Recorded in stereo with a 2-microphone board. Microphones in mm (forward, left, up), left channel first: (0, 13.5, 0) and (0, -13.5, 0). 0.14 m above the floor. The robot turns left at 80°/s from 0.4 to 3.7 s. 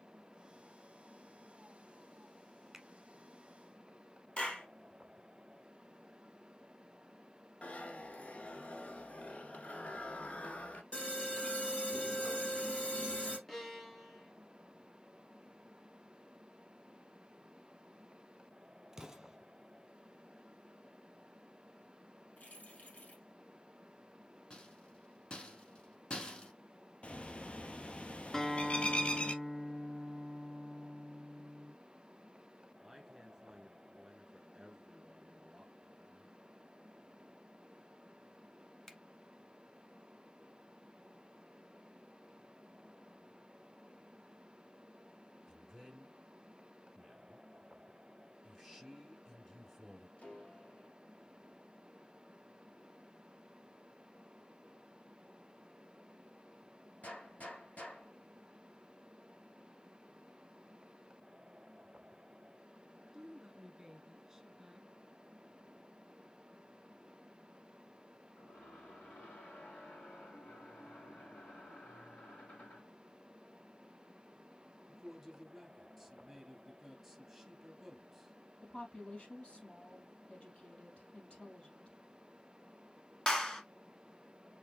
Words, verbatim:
Then, now, if she and you fall apart, don't let me, baby, she begged. According to the rackets made of the guts of sheep or goats. The population was small, educated, intelligent.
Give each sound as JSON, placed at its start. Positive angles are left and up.
{"t": 2.7, "sound": "a finger snap", "side_deg": -10, "distance_m": 1.0}
{"t": 4.4, "sound": "a clap", "side_deg": 35, "distance_m": 3.0}
{"t": 7.6, "sound": "a zipper", "side_deg": 55, "distance_m": 0.8}
{"t": 10.9, "sound": "an alarm", "side_deg": 40, "distance_m": 3.0}
{"t": 13.5, "sound": "a violin", "side_deg": 15, "distance_m": 1.1}
{"t": 18.9, "sound": "an explosion", "side_deg": -20, "distance_m": 1.4}
{"t": 22.4, "sound": "keys jangling", "side_deg": 65, "distance_m": 3.0}
{"t": 24.5, "sound": "a rattle", "side_deg": 35, "distance_m": 1.3}
{"t": 27.0, "sound": "a bird", "side_deg": 45, "distance_m": 0.7}
{"t": 28.3, "sound": "a guitar", "side_deg": 25, "distance_m": 0.7}
{"t": 32.8, "sound": "a man speaking", "side_deg": -15, "distance_m": 2.0}
{"t": 38.9, "sound": "a finger snap", "side_deg": 20, "distance_m": 0.9}
{"t": 45.5, "sound": "a man speaking", "side_deg": 5, "distance_m": 1.2}
{"t": 50.2, "sound": "a piano", "side_deg": 60, "distance_m": 2.5}
{"t": 57.0, "sound": "a gunshot", "side_deg": 60, "distance_m": 2.0}
{"t": 63.1, "sound": "a woman speaking", "side_deg": -10, "distance_m": 1.9}
{"t": 68.4, "sound": "a squeak", "side_deg": 85, "distance_m": 2.5}
{"t": 74.9, "sound": "a man speaking", "side_deg": 0, "distance_m": 2.0}
{"t": 78.6, "sound": "a woman speaking", "side_deg": 40, "distance_m": 3.0}
{"t": 83.3, "sound": "a clap", "side_deg": 25, "distance_m": 1.2}